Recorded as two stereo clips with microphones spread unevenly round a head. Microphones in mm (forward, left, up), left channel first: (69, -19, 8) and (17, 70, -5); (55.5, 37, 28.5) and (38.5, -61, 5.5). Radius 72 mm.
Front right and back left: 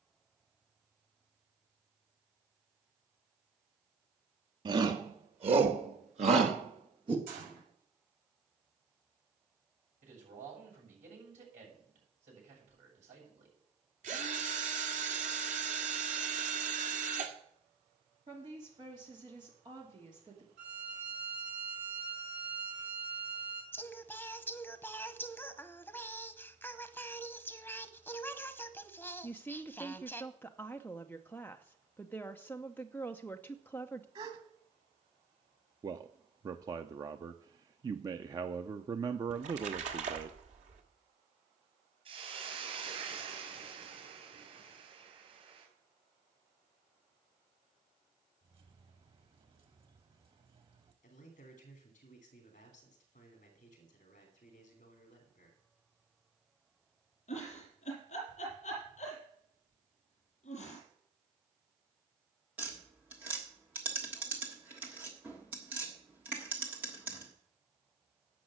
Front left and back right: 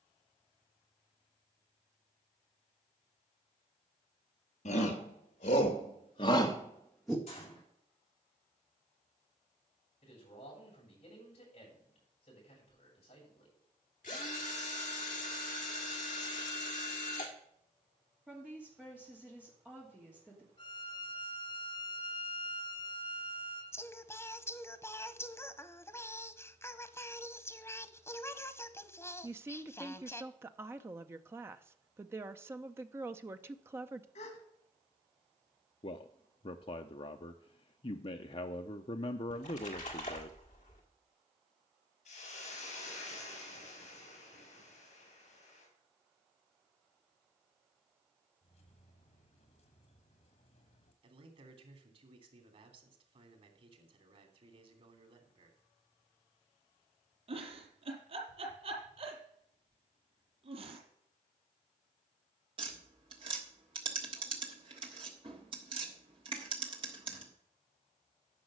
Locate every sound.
4.7 s a shout: 80° left, 2.5 m; by 7.2 s 175° left, 1.9 m
7.3 s a gunshot: 130° left, 5 m
10.0 s a man speaking: 125° left, 7 m
14.0 s a drill: 120° left, 2 m
18.3 s a woman speaking: straight behind, 2.5 m
20.6 s a violin: 140° left, 7 m
23.7 s singing: 10° left, 0.9 m
29.2 s a woman speaking: 140° right, 0.6 m
34.1 s a gasp: 85° left, 2 m
35.8 s a man speaking: 100° left, 0.5 m
39.3 s a splash: 120° left, 1.7 m
42.0 s a hiss: 90° left, 4.5 m
48.4 s keys jangling: 85° left, 1.7 m
51.0 s a man speaking: 80° right, 3 m
57.3 s a giggle: 75° right, 3.5 m
62.6 s tapping: 160° right, 1.2 m